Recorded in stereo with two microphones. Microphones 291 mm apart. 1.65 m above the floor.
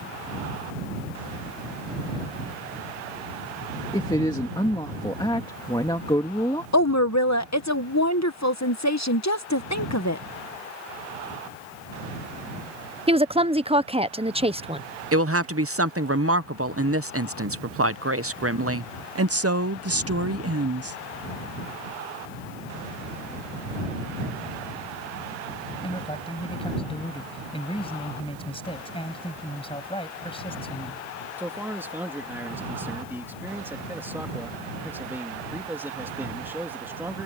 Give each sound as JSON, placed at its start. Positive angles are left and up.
{"t": 3.9, "sound": "a woman speaking", "side_deg": 15}
{"t": 6.7, "sound": "a woman speaking", "side_deg": 65}
{"t": 13.1, "sound": "a woman speaking", "side_deg": -20}
{"t": 15.1, "sound": "a woman speaking", "side_deg": -50}
{"t": 19.1, "sound": "a woman speaking", "side_deg": -55}
{"t": 25.8, "sound": "a man speaking", "side_deg": 20}
{"t": 31.4, "sound": "a man speaking", "side_deg": -5}